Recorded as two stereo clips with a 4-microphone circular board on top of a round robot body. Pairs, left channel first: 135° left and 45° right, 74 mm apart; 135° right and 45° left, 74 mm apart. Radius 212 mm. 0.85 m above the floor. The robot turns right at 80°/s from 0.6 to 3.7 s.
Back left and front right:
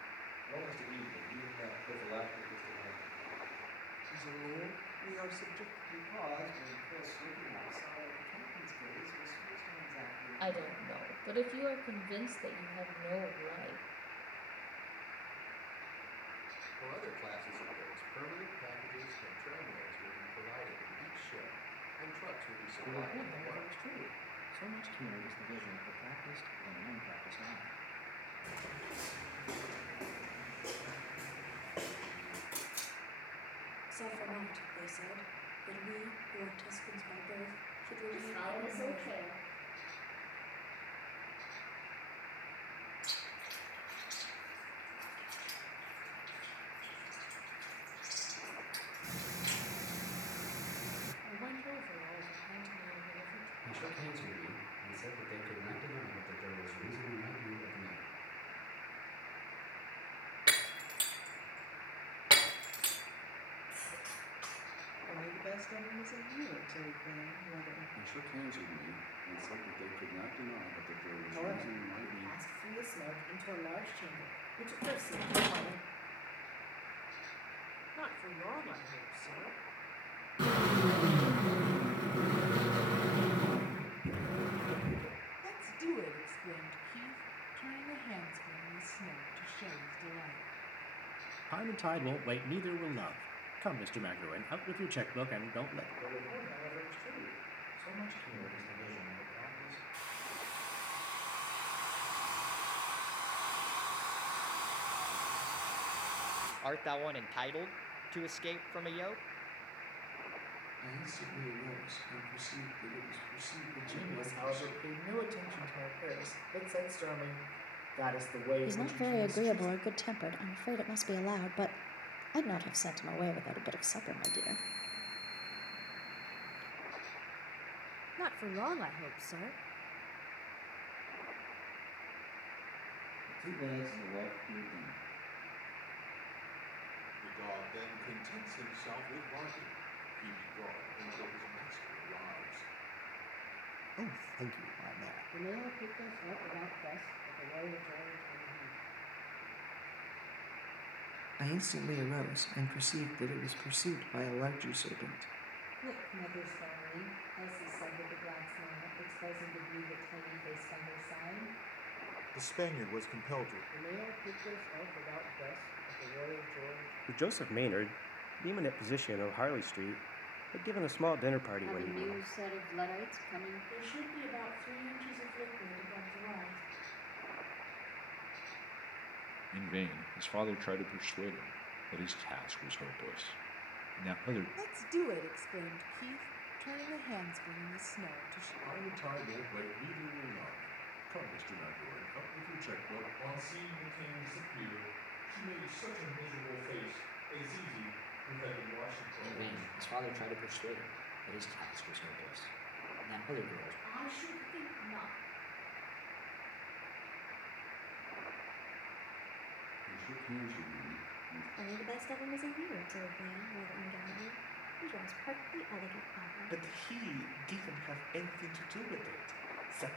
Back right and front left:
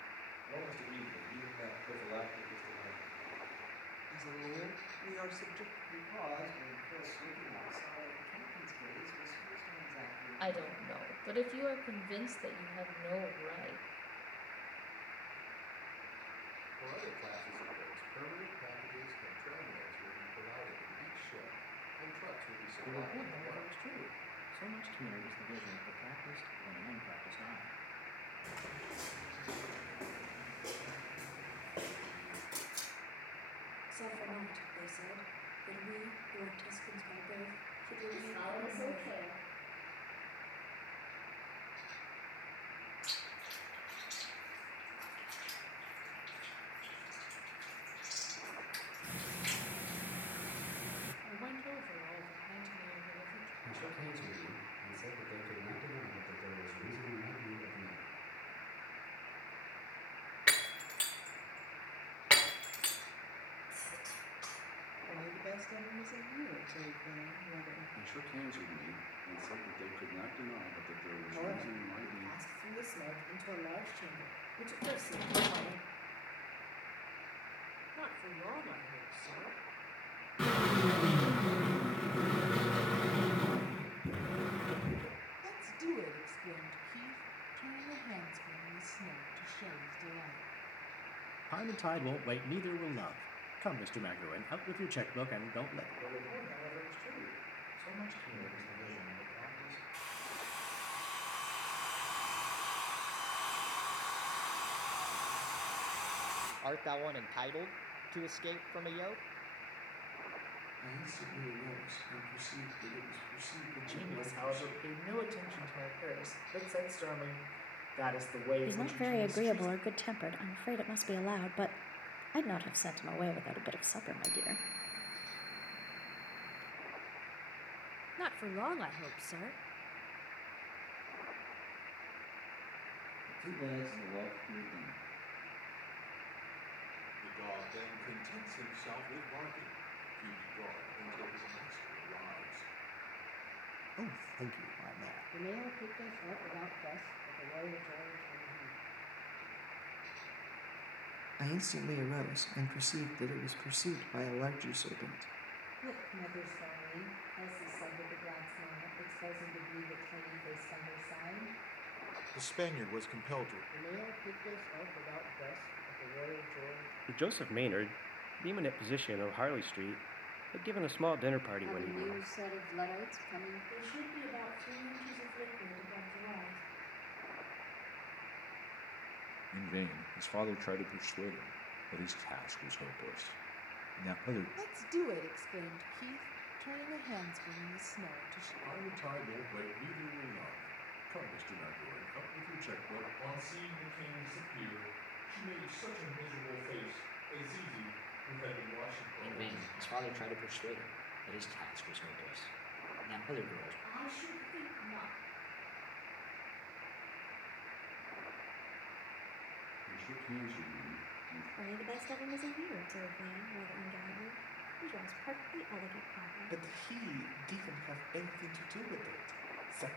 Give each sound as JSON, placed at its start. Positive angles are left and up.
{"t": 0.5, "sound": "a man speaking", "azimuth_deg": 90, "distance_m": 6.5}
{"t": 4.1, "sound": "a woman speaking", "azimuth_deg": -30, "distance_m": 3.0}
{"t": 5.9, "sound": "a man speaking", "azimuth_deg": 0, "distance_m": 6.5}
{"t": 10.4, "sound": "a woman speaking", "azimuth_deg": -40, "distance_m": 1.5}
{"t": 16.8, "sound": "a man speaking", "azimuth_deg": 40, "distance_m": 3.5}
{"t": 22.9, "sound": "a man speaking", "azimuth_deg": -25, "distance_m": 1.6}
{"t": 28.4, "sound": "footsteps", "azimuth_deg": -45, "distance_m": 4.0}
{"t": 32.5, "sound": "a camera shutter", "azimuth_deg": 20, "distance_m": 4.5}
{"t": 33.9, "sound": "a woman speaking", "azimuth_deg": 40, "distance_m": 2.0}
{"t": 38.1, "sound": "a woman speaking", "azimuth_deg": 55, "distance_m": 3.0}
{"t": 43.0, "sound": "chewing", "azimuth_deg": -40, "distance_m": 7.5}
{"t": 49.0, "sound": "ticking", "azimuth_deg": -15, "distance_m": 0.7}
{"t": 51.2, "sound": "a woman speaking", "azimuth_deg": -30, "distance_m": 2.5}
{"t": 53.6, "sound": "a man speaking", "azimuth_deg": 45, "distance_m": 7.5}
{"t": 60.5, "sound": "breaking glass", "azimuth_deg": -60, "distance_m": 1.1}
{"t": 63.7, "sound": "a cough", "azimuth_deg": 30, "distance_m": 7.0}
{"t": 65.1, "sound": "a woman speaking", "azimuth_deg": 60, "distance_m": 2.5}
{"t": 68.0, "sound": "a man speaking", "azimuth_deg": -30, "distance_m": 3.0}
{"t": 71.3, "sound": "a man speaking", "azimuth_deg": 20, "distance_m": 3.5}
{"t": 74.8, "sound": "a rattle", "azimuth_deg": -105, "distance_m": 0.5}
{"t": 78.0, "sound": "a woman speaking", "azimuth_deg": 55, "distance_m": 1.6}
{"t": 80.4, "sound": "a drill", "azimuth_deg": -50, "distance_m": 6.0}
{"t": 85.4, "sound": "a woman speaking", "azimuth_deg": 70, "distance_m": 1.7}
{"t": 91.5, "sound": "a man speaking", "azimuth_deg": -95, "distance_m": 0.9}
{"t": 96.0, "sound": "a man speaking", "azimuth_deg": 5, "distance_m": 4.0}
{"t": 99.9, "sound": "a hair dryer", "azimuth_deg": -40, "distance_m": 2.5}
{"t": 106.6, "sound": "a man speaking", "azimuth_deg": 45, "distance_m": 0.5}
{"t": 110.8, "sound": "a man speaking", "azimuth_deg": -10, "distance_m": 4.5}
{"t": 113.8, "sound": "a man speaking", "azimuth_deg": -35, "distance_m": 2.5}
{"t": 118.7, "sound": "a woman speaking", "azimuth_deg": 155, "distance_m": 0.6}
{"t": 124.2, "sound": "a chime", "azimuth_deg": -145, "distance_m": 0.7}
{"t": 128.2, "sound": "a woman speaking", "azimuth_deg": -40, "distance_m": 0.7}
{"t": 133.3, "sound": "a man speaking", "azimuth_deg": -25, "distance_m": 1.5}
{"t": 137.2, "sound": "a man speaking", "azimuth_deg": 0, "distance_m": 3.0}
{"t": 144.0, "sound": "a man speaking", "azimuth_deg": 0, "distance_m": 0.6}
{"t": 145.3, "sound": "a man speaking", "azimuth_deg": -35, "distance_m": 1.0}
{"t": 151.4, "sound": "a man speaking", "azimuth_deg": 5, "distance_m": 1.1}
{"t": 155.8, "sound": "a woman speaking", "azimuth_deg": 0, "distance_m": 1.8}
{"t": 162.3, "sound": "a man speaking", "azimuth_deg": 140, "distance_m": 1.0}
{"t": 163.7, "sound": "a man speaking", "azimuth_deg": -90, "distance_m": 1.1}
{"t": 167.1, "sound": "a man speaking", "azimuth_deg": 105, "distance_m": 0.6}
{"t": 171.6, "sound": "a woman speaking", "azimuth_deg": -160, "distance_m": 1.1}
{"t": 173.7, "sound": "a woman speaking", "azimuth_deg": 30, "distance_m": 3.0}
{"t": 179.5, "sound": "a man speaking", "azimuth_deg": -115, "distance_m": 0.7}
{"t": 184.6, "sound": "a woman speaking", "azimuth_deg": 10, "distance_m": 0.6}
{"t": 188.6, "sound": "a man speaking", "azimuth_deg": -5, "distance_m": 2.0}
{"t": 193.2, "sound": "a man speaking", "azimuth_deg": -20, "distance_m": 4.5}
{"t": 199.2, "sound": "a man speaking", "azimuth_deg": -60, "distance_m": 1.8}
{"t": 203.8, "sound": "a woman speaking", "azimuth_deg": 20, "distance_m": 4.0}
{"t": 209.9, "sound": "a man speaking", "azimuth_deg": -60, "distance_m": 3.0}
{"t": 211.6, "sound": "a woman speaking", "azimuth_deg": 80, "distance_m": 1.1}
{"t": 216.5, "sound": "a man speaking", "azimuth_deg": 30, "distance_m": 2.0}